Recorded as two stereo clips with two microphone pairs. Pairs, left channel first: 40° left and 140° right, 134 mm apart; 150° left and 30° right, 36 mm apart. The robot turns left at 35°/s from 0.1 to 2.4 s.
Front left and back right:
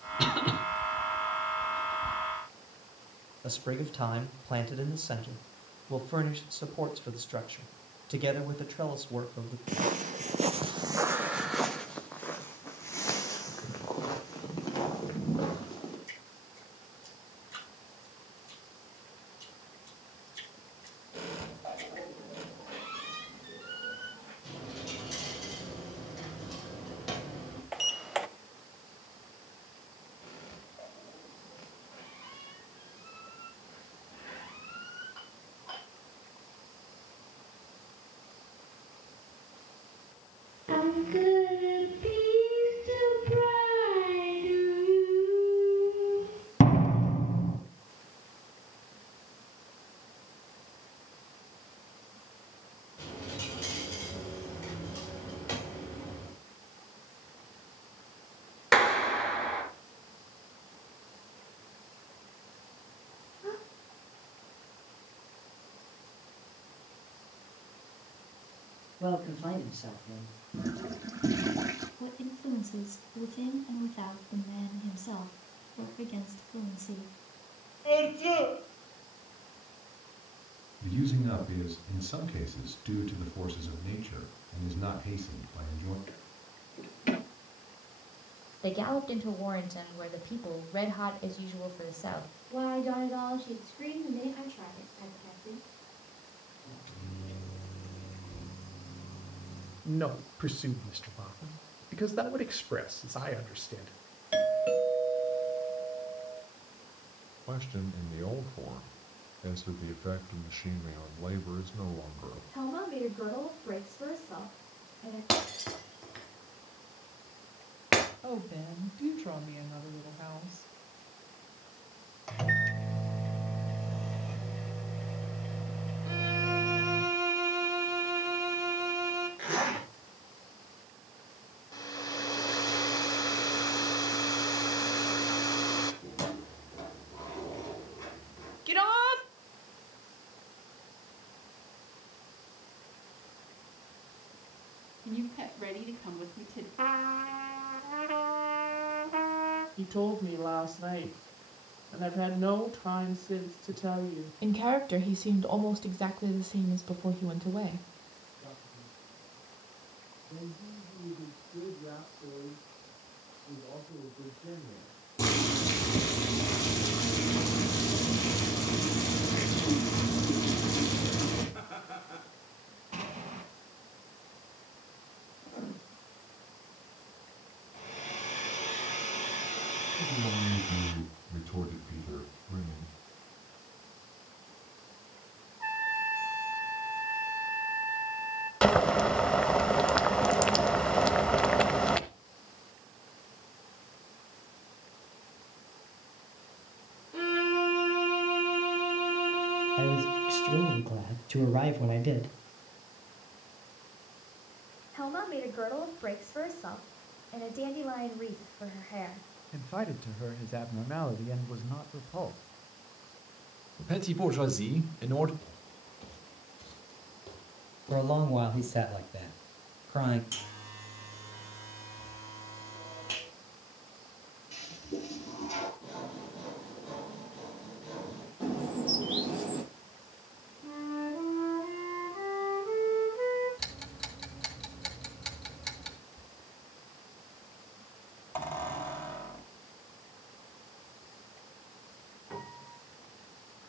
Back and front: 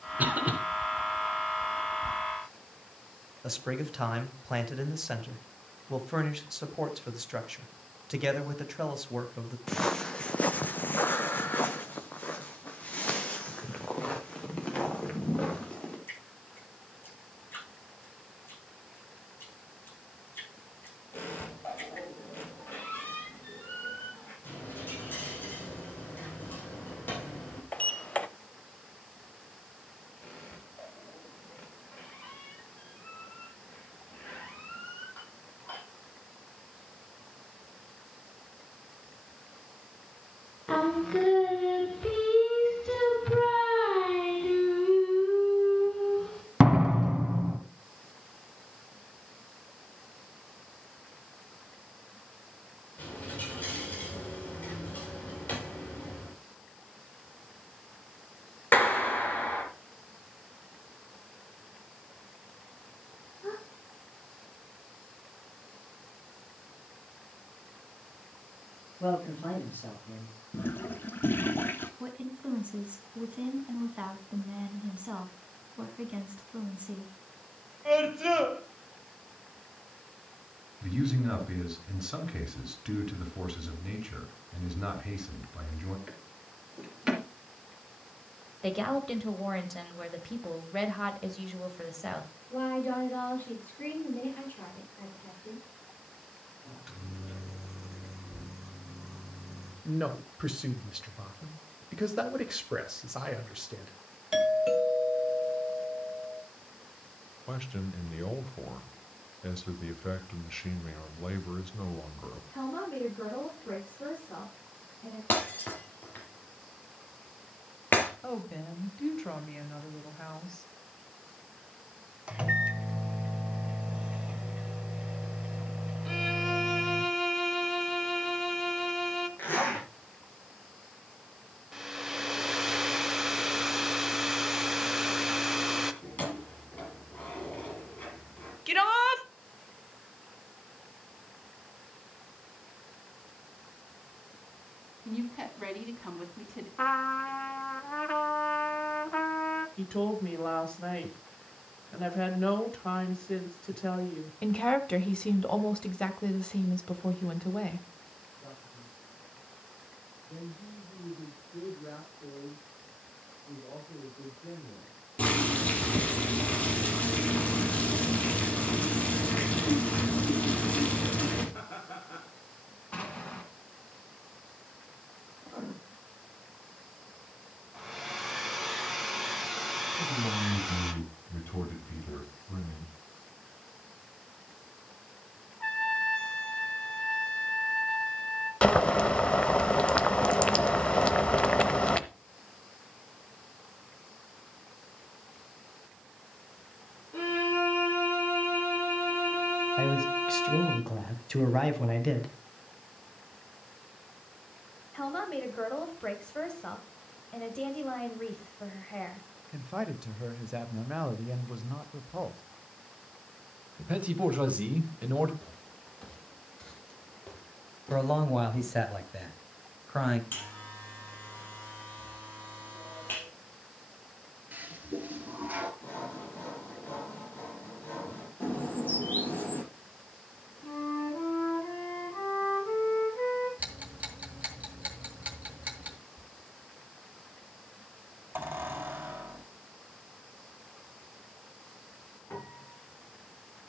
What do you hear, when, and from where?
0.2 s a cough: 50° right, 2.5 m; by 0.6 s 65° right, 2.5 m
3.4 s a man speaking: 105° right, 1.4 m
9.7 s footsteps: 130° right, 0.9 m; by 16.0 s 100° left, 3.5 m
16.1 s dripping: 150° left, 9 m
21.1 s a squeak: 155° left, 6 m
24.4 s a dropped coin: 130° left, 5.5 m
27.7 s a sliding door: 135° left, 0.6 m
30.2 s a squeak: 110° left, 4 m
35.2 s dishes clattering: 125° left, 7.5 m
40.7 s singing: 130° right, 0.9 m
46.6 s a door slam: 35° left, 1.8 m
53.0 s a dropped coin: 115° left, 5.5 m
58.7 s a clap: 130° left, 3.5 m
63.4 s a gasp: 115° left, 3 m
69.0 s a man speaking: 150° left, 6 m
70.5 s a toilet flushing: 160° left, 0.6 m
72.0 s a woman speaking: 20° left, 2.5 m
77.8 s a scream: 40° left, 2 m
80.8 s a man speaking: 100° right, 3 m
86.1 s a drawer: 45° left, 2.5 m
88.6 s a woman speaking: 65° left, 1.7 m
92.5 s a woman speaking: 120° left, 6.5 m
96.7 s a microwave: 50° left, 2.5 m
99.8 s a man speaking: 70° right, 1.1 m
104.3 s a doorbell: 75° right, 1.4 m
107.5 s a man speaking: 145° right, 1.1 m
112.5 s a woman speaking: 135° left, 8 m
115.3 s breaking glass: 130° left, 4 m
118.2 s a woman speaking: 145° right, 1.3 m
122.3 s a microwave: 40° right, 1.1 m
126.0 s a violin: 125° right, 1.2 m
129.4 s a zipper: 145° left, 6.5 m
131.7 s a hair dryer: 35° left, 0.9 m
136.0 s keys jangling: 110° left, 5.5 m
138.7 s a shout: 125° right, 1.0 m
145.1 s a woman speaking: 115° right, 2.5 m
146.8 s a trumpet: 155° right, 0.5 m
149.8 s a woman speaking: 165° right, 1.6 m
154.4 s a woman speaking: 160° right, 1.1 m
158.4 s a man speaking: 160° left, 5.5 m
165.2 s boiling: 110° left, 4 m
171.5 s laughter: 145° left, 4.5 m
172.9 s an explosion: 160° right, 2 m
175.4 s writing: 25° left, 2.5 m
177.7 s a hair dryer: 60° left, 1.7 m
179.9 s a man speaking: 160° left, 7 m
185.6 s a trumpet: 175° left, 1.1 m
188.6 s boiling: 120° left, 0.6 m
197.1 s a violin: 145° left, 8 m
199.8 s a man speaking: 140° right, 1.9 m
204.9 s a woman speaking: 105° left, 1.9 m
209.5 s a man speaking: 15° right, 0.9 m
213.8 s a man speaking: 55° right, 1.4 m
215.4 s footsteps: 75° left, 2.5 m; by 218.7 s 95° left, 4 m
217.9 s a man speaking: 125° right, 1.5 m
220.3 s a buzzer: 155° left, 4.5 m
224.5 s a toilet flushing: 5° left, 1.4 m
225.8 s sawing: 135° left, 7.5 m
228.4 s a bird: 140° left, 9 m
230.6 s a flute: 165° left, 6 m
233.6 s ticking: 45° right, 2.0 m
236.2 s a squeak: 30° right, 1.6 m
242.3 s a piano: 135° left, 5 m